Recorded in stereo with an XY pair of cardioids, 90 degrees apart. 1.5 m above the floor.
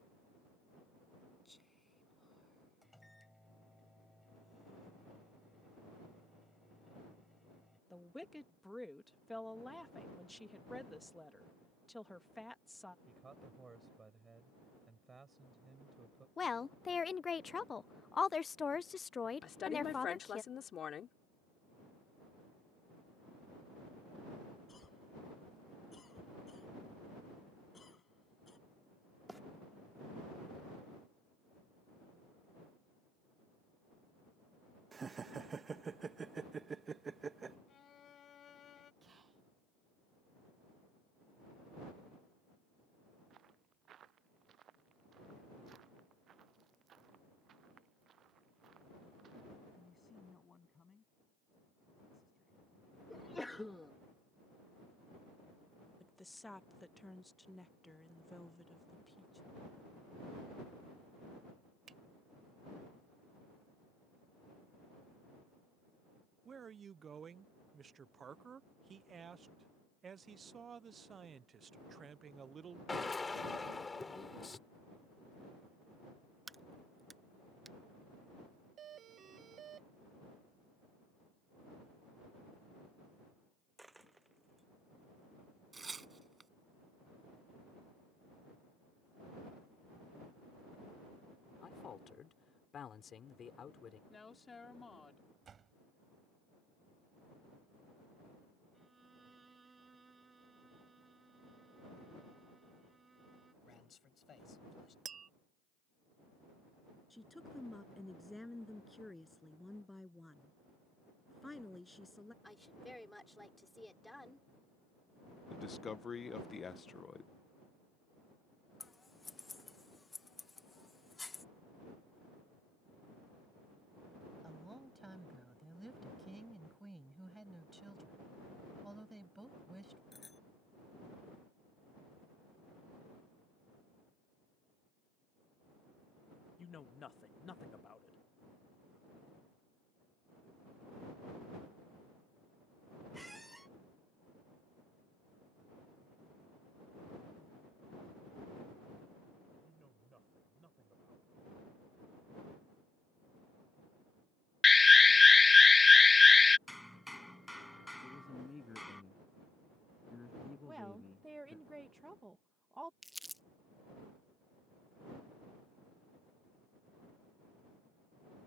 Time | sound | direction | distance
1.4 | whispering | 10° left | ?
2.8 | a microwave | 5° left | ?
7.9 | a woman speaking | 10° left | ?
13.1 | a man speaking | 35° right | ?
16.4 | a woman speaking | 40° left | ?
19.4 | a woman speaking | 65° left | ?
24.7 | a cough | 40° left | ?
29.3 | a bird | 5° right | ?
34.9 | laughter | 40° right | ?
37.7 | a violin | 65° left | ?
39.0 | whispering | 50° right | ?
43.3 | footsteps | 70° right | ?
49.8 | a man speaking | 40° left | ?
53.1 | a sneeze | 15° left | ?
56.0 | a woman speaking | 10° left | ?
61.9 | a finger snap | 55° right | ?
66.5 | a man speaking | 55° right | ?
72.9 | a drill | 25° left | ?
76.5 | a crack | 25° right | ?
78.8 | a doorbell | 65° right | ?
83.8 | a dropped coin | 15° right | ?
85.7 | tearing paper | 30° right | ?
91.6 | a man speaking | 60° left | ?
94.1 | a woman speaking | 30° left | ?
95.4 | a door slam | 55° right | ?
98.7 | a violin | 30° right | ?
103.6 | a man speaking | 60° left | ?
105.0 | tapping | 50° right | ?
107.1 | a woman speaking | 10° left | ?
112.4 | a woman speaking | 5° left | ?
115.5 | a man speaking | 45° left | ?
118.8 | scissors | 25° left | ?
124.4 | a woman speaking | 15° right | ?
130.1 | a bicycle bell | 20° left | ?
136.6 | a man speaking | 55° left | ?
143.1 | a squeak | 5° right | ?
149.6 | a man speaking | 30° right | ?
154.6 | an alarm | 30° left | ?
156.7 | hammering | 5° left | ?
158.0 | a man speaking | 30° left | ?
160.7 | a woman speaking | 15° right | ?
163.0 | crumpling | straight ahead | ?